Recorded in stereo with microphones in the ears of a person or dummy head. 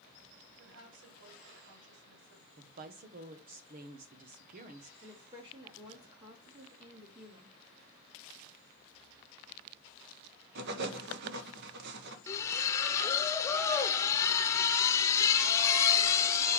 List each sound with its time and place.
0.6 s a woman speaking: 85° right, 5 m
2.6 s a woman speaking: 50° right (ahead or behind), 1.1 m
5.0 s a woman speaking: 35° right (ahead or behind), 2.5 m
10.6 s writing: 60° right (ahead or behind), 1.3 m
12.3 s a splash: 20° left (ahead or behind), 0.8 m